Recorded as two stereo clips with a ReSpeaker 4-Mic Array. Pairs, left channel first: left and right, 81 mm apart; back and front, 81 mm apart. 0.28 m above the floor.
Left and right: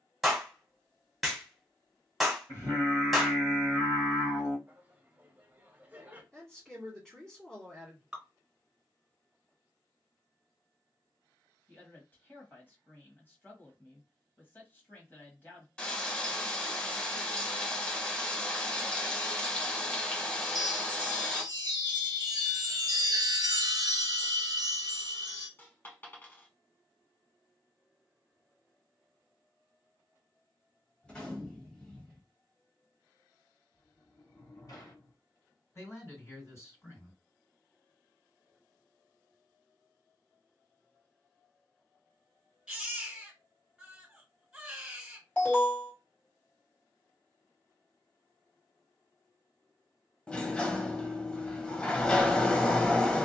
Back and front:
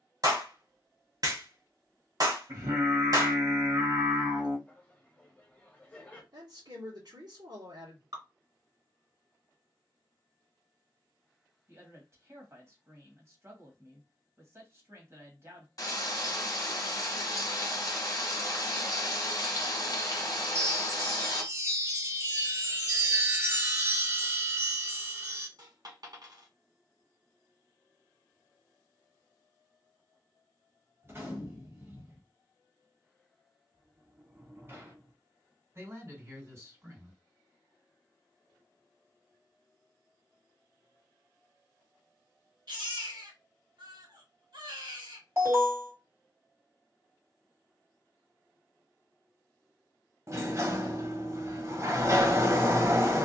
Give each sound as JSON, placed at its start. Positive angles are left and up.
{"t": 0.2, "sound": "a clap", "azimuth_deg": 0, "distance_m": 1.3}
{"t": 2.5, "sound": "singing", "azimuth_deg": 35, "distance_m": 2.0}
{"t": 4.7, "sound": "laughter", "azimuth_deg": -125, "distance_m": 1.2}
{"t": 6.3, "sound": "a man speaking", "azimuth_deg": 5, "distance_m": 1.9}
{"t": 8.1, "sound": "dripping", "azimuth_deg": -10, "distance_m": 2.0}
{"t": 11.7, "sound": "a man speaking", "azimuth_deg": 30, "distance_m": 1.6}
{"t": 15.8, "sound": "frying", "azimuth_deg": 160, "distance_m": 1.0}
{"t": 20.4, "sound": "a chime", "azimuth_deg": -55, "distance_m": 0.8}
{"t": 25.6, "sound": "a dropped coin", "azimuth_deg": 25, "distance_m": 1.1}
{"t": 31.0, "sound": "a gunshot", "azimuth_deg": 20, "distance_m": 1.4}
{"t": 33.7, "sound": "a sliding door", "azimuth_deg": 55, "distance_m": 1.3}
{"t": 35.8, "sound": "a man speaking", "azimuth_deg": 40, "distance_m": 2.5}
{"t": 42.7, "sound": "a baby crying", "azimuth_deg": -10, "distance_m": 1.5}
{"t": 45.4, "sound": "an alarm", "azimuth_deg": 20, "distance_m": 2.0}
{"t": 50.3, "sound": "a sliding door", "azimuth_deg": 20, "distance_m": 0.7}